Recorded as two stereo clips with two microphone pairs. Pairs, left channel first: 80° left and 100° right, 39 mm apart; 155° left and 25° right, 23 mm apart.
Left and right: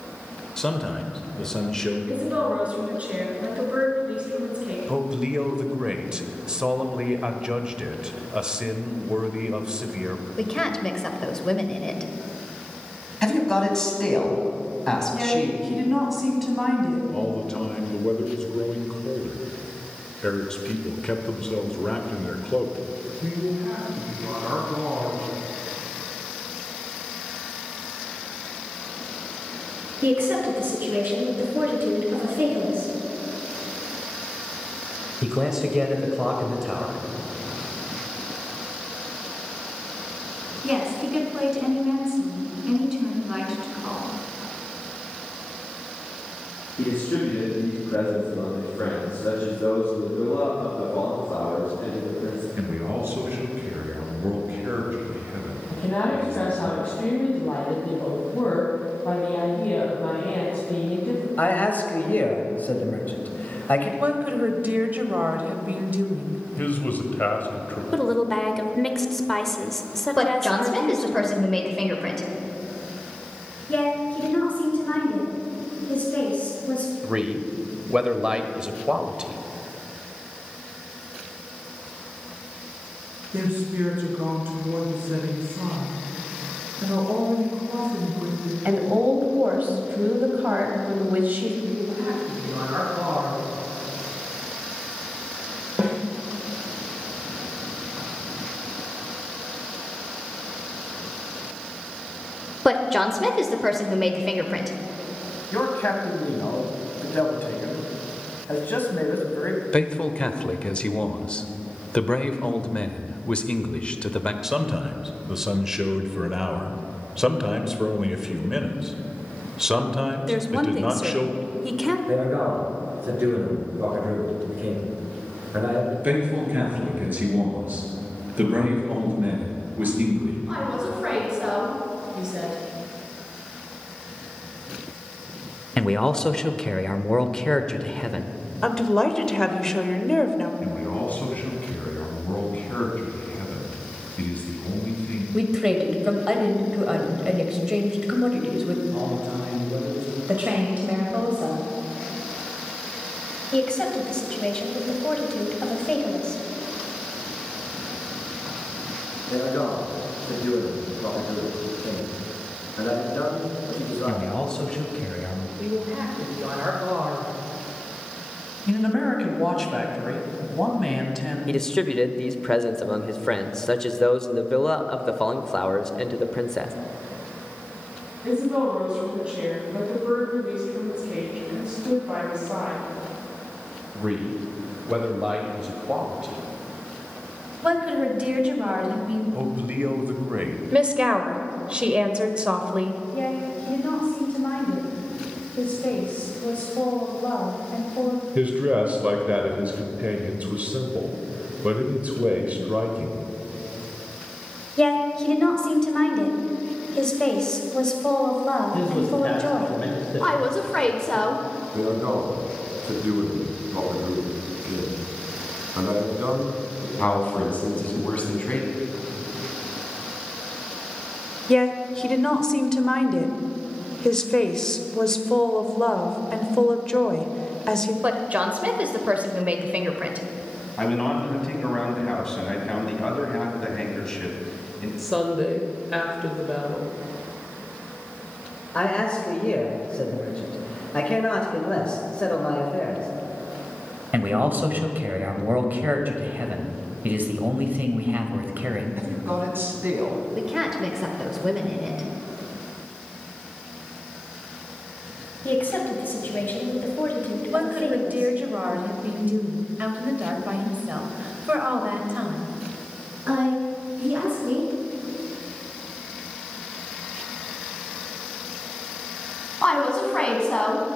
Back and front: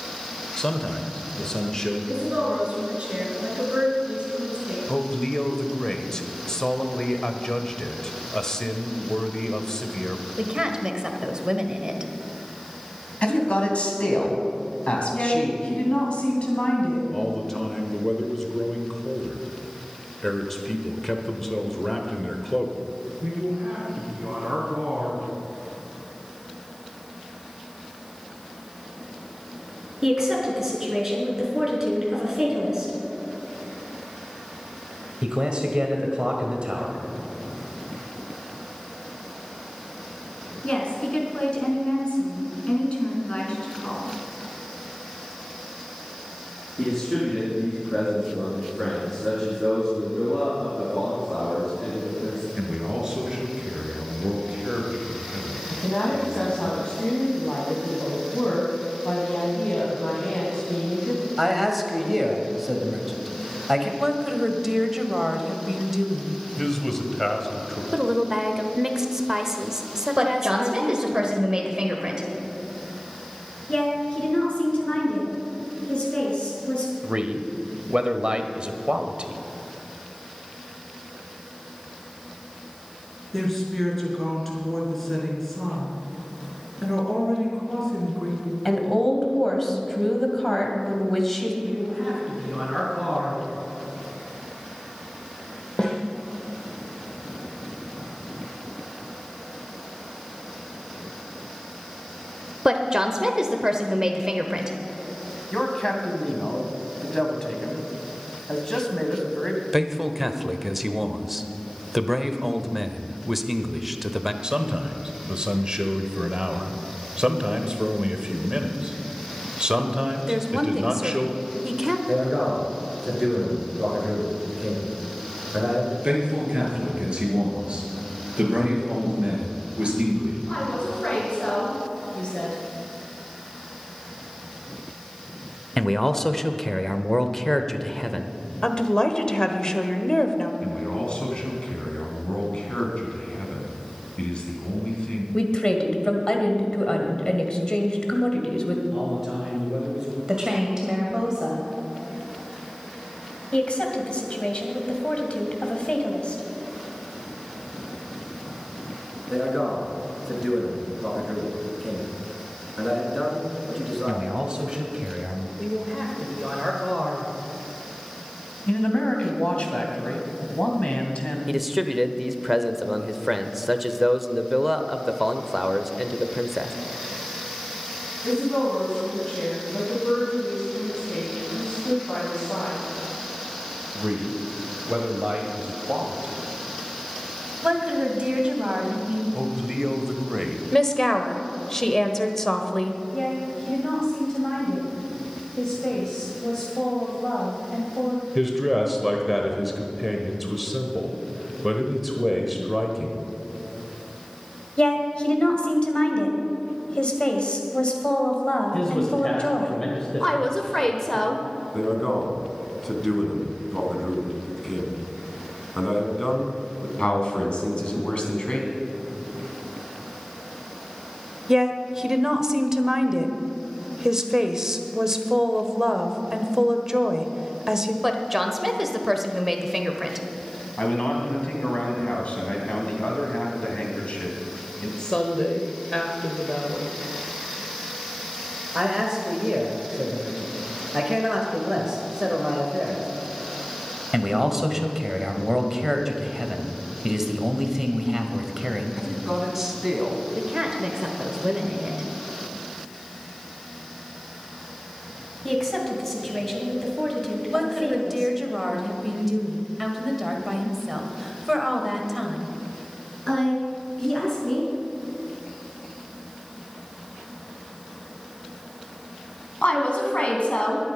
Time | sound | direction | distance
0.6 | a man speaking | 140° left | 1.5 m
2.1 | a woman speaking | 50° right | 5.5 m
4.9 | a man speaking | 155° right | 1.2 m
10.4 | a woman speaking | 10° left | 1.4 m
13.2 | a man speaking | 155° left | 3 m
15.1 | a woman speaking | 170° left | 2.5 m
17.1 | a man speaking | 115° left | 1.3 m
23.2 | a man speaking | 60° right | 3.5 m
30.0 | a woman speaking | 95° right | 5 m
35.2 | a man speaking | 25° right | 1.8 m
40.6 | a woman speaking | 175° right | 3.5 m
46.8 | a man speaking | 80° left | 5 m
52.6 | a man speaking | 90° right | 4.5 m
55.7 | a woman speaking | 120° left | 3 m
61.4 | a man speaking | 60° left | 2.0 m
64.0 | a woman speaking | 100° right | 1.5 m
66.6 | a man speaking | 80° left | 1.8 m
67.9 | a woman speaking | 10° left | 1.2 m
70.2 | a woman speaking | 5° right | 1.4 m
73.7 | a woman speaking | 130° left | 5.5 m
77.0 | a man speaking | 40° right | 1.2 m
83.3 | a woman speaking | 125° right | 4.5 m
88.7 | a woman speaking | 125° right | 2.5 m
91.6 | a man speaking | 110° right | 4 m
95.8 | a snare drum | 150° right | 4 m
102.7 | a woman speaking | 15° right | 0.9 m
105.5 | a man speaking | 100° left | 2.5 m
109.7 | a man speaking | 55° left | 0.9 m
114.4 | a man speaking | 30° right | 1.4 m
120.3 | a woman speaking | 25° right | 1.1 m
122.1 | a man speaking | 100° right | 5.5 m
126.0 | a man speaking | 65° right | 5 m
130.5 | a woman speaking | 170° right | 4.5 m
135.8 | a man speaking | 115° left | 0.8 m
138.6 | a woman speaking | 145° left | 1.1 m
140.6 | a man speaking | 120° left | 3.5 m
145.3 | a woman speaking | 170° right | 1.8 m
148.9 | a man speaking | 100° right | 6 m
150.3 | a woman speaking | 75° right | 2 m
153.5 | a woman speaking | 140° left | 2.5 m
159.3 | a man speaking | 75° left | 4 m
164.1 | a man speaking | 15° left | 1.5 m
165.6 | a man speaking | 110° right | 1.6 m
168.7 | a man speaking | 165° left | 2 m
171.5 | a man speaking | 45° left | 0.8 m
178.2 | a woman speaking | 160° right | 3.5 m
183.9 | a man speaking | 40° right | 1.4 m
187.6 | a woman speaking | 50° right | 2.5 m
189.3 | a man speaking | 90° right | 1.4 m
190.7 | a woman speaking | 145° right | 1.2 m
193.1 | a woman speaking | 105° left | 2.0 m
198.3 | a man speaking | 110° right | 1.4 m
204.8 | a woman speaking | 145° left | 2 m
208.7 | a man speaking | 105° left | 1.7 m
210.2 | a woman speaking | 120° left | 1.1 m
211.7 | a man speaking | 120° right | 2.5 m
217.0 | a man speaking | 125° left | 3 m
221.5 | a woman speaking | 20° left | 1.1 m
228.0 | a woman speaking | 105° right | 1.3 m
230.8 | a man speaking | 155° left | 3 m
235.0 | a woman speaking | 170° left | 1.3 m
238.7 | a man speaking | 40° left | 1.7 m
244.1 | a man speaking | 95° right | 1.7 m
249.0 | a man speaking | 105° right | 2.5 m
250.3 | a woman speaking | 35° right | 1.3 m
255.4 | a woman speaking | 80° left | 2 m
257.5 | a woman speaking | 110° right | 1.9 m
263.3 | a woman speaking | 140° right | 5 m
269.6 | a woman speaking | 140° left | 3.5 m